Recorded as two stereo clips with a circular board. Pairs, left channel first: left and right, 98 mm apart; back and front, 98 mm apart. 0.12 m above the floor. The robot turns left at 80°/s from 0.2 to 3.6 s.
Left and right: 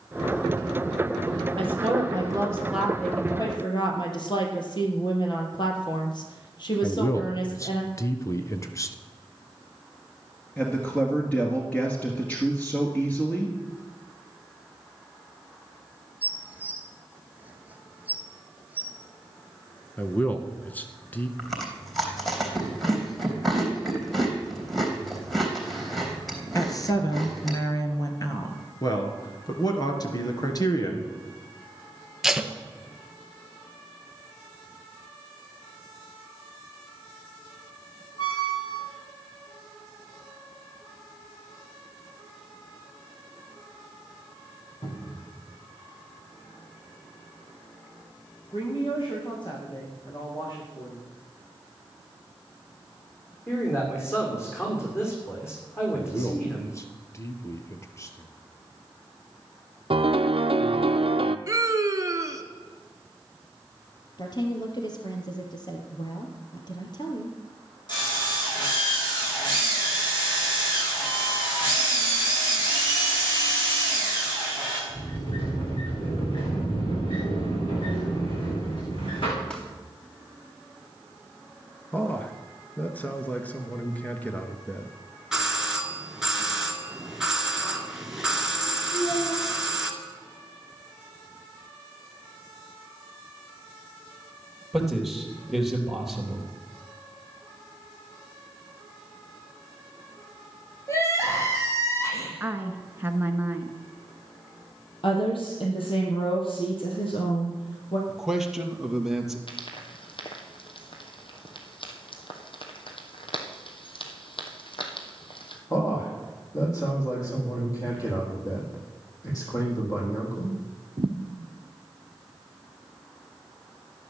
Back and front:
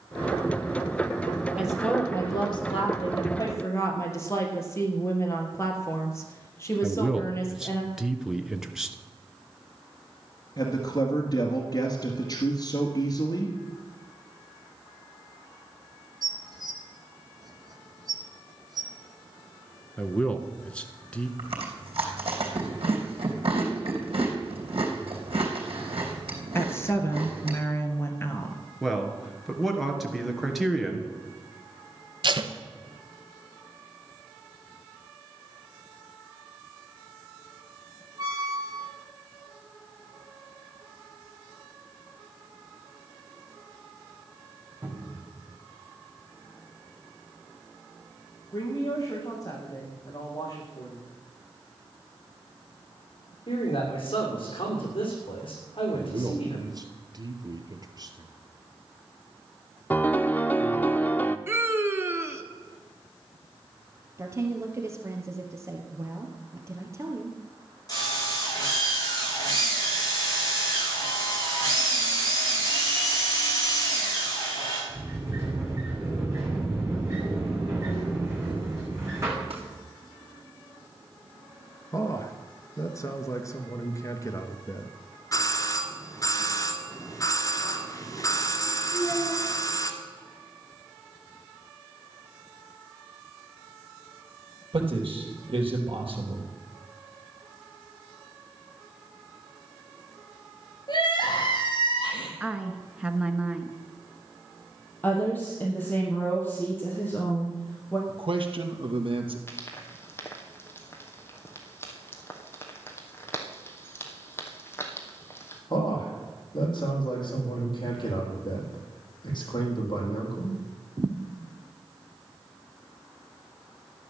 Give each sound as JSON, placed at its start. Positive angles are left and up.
{"t": 1.6, "sound": "a woman speaking", "azimuth_deg": -75, "distance_m": 3.0}
{"t": 6.8, "sound": "a man speaking", "azimuth_deg": 80, "distance_m": 1.2}
{"t": 10.6, "sound": "a man speaking", "azimuth_deg": 160, "distance_m": 2.0}
{"t": 16.2, "sound": "dishes clattering", "azimuth_deg": -20, "distance_m": 1.3}
{"t": 20.0, "sound": "a man speaking", "azimuth_deg": 125, "distance_m": 1.2}
{"t": 21.4, "sound": "chewing", "azimuth_deg": 5, "distance_m": 3.5}
{"t": 26.6, "sound": "a woman speaking", "azimuth_deg": 125, "distance_m": 1.9}
{"t": 28.8, "sound": "a man speaking", "azimuth_deg": 90, "distance_m": 2.5}
{"t": 32.2, "sound": "tape being pulled", "azimuth_deg": -5, "distance_m": 1.2}
{"t": 38.2, "sound": "a squeak", "azimuth_deg": 50, "distance_m": 2.0}
{"t": 44.8, "sound": "a cupboard door", "azimuth_deg": 65, "distance_m": 7.0}
{"t": 48.5, "sound": "a woman speaking", "azimuth_deg": 125, "distance_m": 6.5}
{"t": 53.5, "sound": "a man speaking", "azimuth_deg": 155, "distance_m": 7.0}
{"t": 55.9, "sound": "a man speaking", "azimuth_deg": 35, "distance_m": 2.0}
{"t": 59.9, "sound": "a piano", "azimuth_deg": -110, "distance_m": 0.9}
{"t": 61.5, "sound": "a scream", "azimuth_deg": -50, "distance_m": 1.4}
{"t": 64.2, "sound": "a woman speaking", "azimuth_deg": 55, "distance_m": 2.5}
{"t": 67.9, "sound": "a drill", "azimuth_deg": 130, "distance_m": 9.0}
{"t": 74.9, "sound": "a sliding door", "azimuth_deg": 60, "distance_m": 6.0}
{"t": 79.5, "sound": "crumpling", "azimuth_deg": 10, "distance_m": 3.5}
{"t": 81.9, "sound": "a man speaking", "azimuth_deg": 155, "distance_m": 1.6}
{"t": 85.3, "sound": "a doorbell", "azimuth_deg": -170, "distance_m": 1.8}
{"t": 88.9, "sound": "a child speaking", "azimuth_deg": 110, "distance_m": 6.0}
{"t": 94.7, "sound": "a man speaking", "azimuth_deg": 0, "distance_m": 3.5}
{"t": 100.9, "sound": "crying", "azimuth_deg": 145, "distance_m": 3.5}
{"t": 102.4, "sound": "a woman speaking", "azimuth_deg": -60, "distance_m": 1.1}
{"t": 105.0, "sound": "a woman speaking", "azimuth_deg": 110, "distance_m": 3.0}
{"t": 108.1, "sound": "a man speaking", "azimuth_deg": -5, "distance_m": 2.5}
{"t": 109.5, "sound": "frying", "azimuth_deg": 115, "distance_m": 2.0}
{"t": 115.7, "sound": "a man speaking", "azimuth_deg": 145, "distance_m": 5.0}
{"t": 121.0, "sound": "a thud", "azimuth_deg": -60, "distance_m": 1.2}